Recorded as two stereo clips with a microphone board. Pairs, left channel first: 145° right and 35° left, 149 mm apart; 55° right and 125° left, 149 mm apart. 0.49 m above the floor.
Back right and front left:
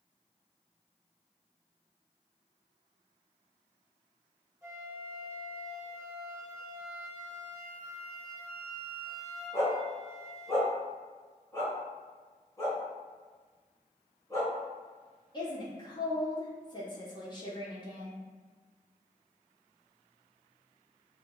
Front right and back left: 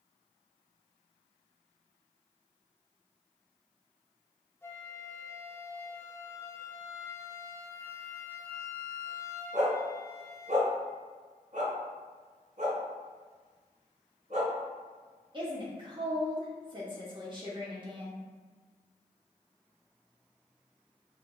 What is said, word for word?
Isn't it cold? Said Cicely, shivering again.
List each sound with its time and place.
4.6 s a flute: 5° right, 0.9 m
9.5 s a dog barking: 145° left, 1.4 m
15.3 s a woman speaking: 165° left, 1.0 m